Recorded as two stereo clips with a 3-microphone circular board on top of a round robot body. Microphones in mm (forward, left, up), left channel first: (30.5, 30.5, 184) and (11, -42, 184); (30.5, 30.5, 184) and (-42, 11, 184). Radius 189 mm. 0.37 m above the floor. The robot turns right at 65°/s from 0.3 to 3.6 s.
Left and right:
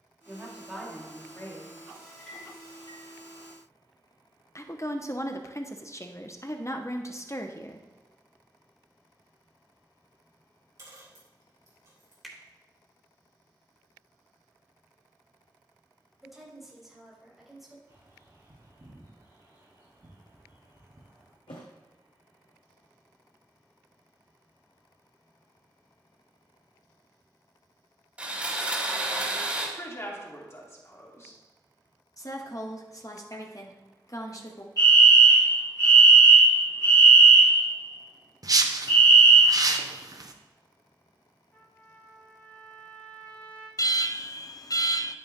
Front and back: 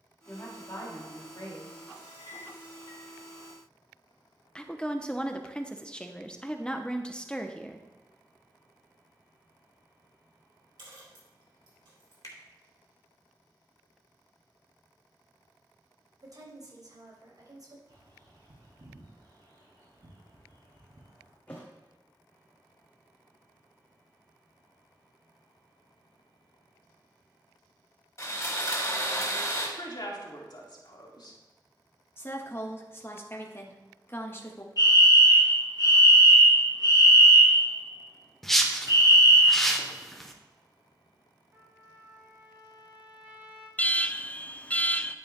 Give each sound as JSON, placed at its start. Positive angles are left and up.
{"t": 0.3, "sound": "a woman speaking", "azimuth_deg": -50, "distance_m": 2.0}
{"t": 2.1, "sound": "a clink", "azimuth_deg": -15, "distance_m": 3.5}
{"t": 4.5, "sound": "a woman speaking", "azimuth_deg": 85, "distance_m": 0.9}
{"t": 10.8, "sound": "a dropped coin", "azimuth_deg": -150, "distance_m": 3.0}
{"t": 12.2, "sound": "a finger snap", "azimuth_deg": -15, "distance_m": 2.5}
{"t": 16.2, "sound": "a woman speaking", "azimuth_deg": 170, "distance_m": 3.5}
{"t": 17.9, "sound": "a bird", "azimuth_deg": -150, "distance_m": 3.0}
{"t": 21.5, "sound": "a thud", "azimuth_deg": 85, "distance_m": 1.4}
{"t": 28.2, "sound": "sawing", "azimuth_deg": -35, "distance_m": 2.5}
{"t": 29.8, "sound": "a woman speaking", "azimuth_deg": 25, "distance_m": 2.5}
{"t": 32.2, "sound": "a woman speaking", "azimuth_deg": 65, "distance_m": 1.4}
{"t": 34.8, "sound": "a fire alarm", "azimuth_deg": 40, "distance_m": 4.0}
{"t": 38.4, "sound": "a whoosh", "azimuth_deg": -70, "distance_m": 1.0}
{"t": 41.5, "sound": "a trumpet", "azimuth_deg": 140, "distance_m": 3.0}
{"t": 43.8, "sound": "an alarm", "azimuth_deg": 85, "distance_m": 0.7}